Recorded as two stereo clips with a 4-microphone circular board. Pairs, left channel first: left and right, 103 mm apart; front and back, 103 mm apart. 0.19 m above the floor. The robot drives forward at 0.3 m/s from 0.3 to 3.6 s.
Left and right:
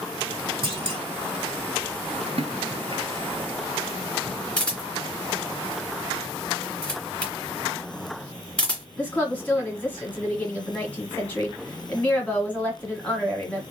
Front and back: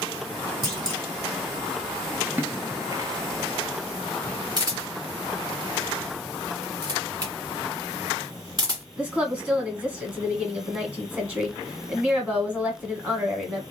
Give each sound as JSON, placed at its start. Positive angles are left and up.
{"t": 0.6, "sound": "a clunk", "azimuth_deg": -130, "distance_m": 1.2}
{"t": 2.3, "sound": "a splash", "azimuth_deg": -105, "distance_m": 0.5}
{"t": 4.6, "sound": "a camera shutter", "azimuth_deg": 165, "distance_m": 1.6}
{"t": 9.0, "sound": "a woman speaking", "azimuth_deg": 140, "distance_m": 1.0}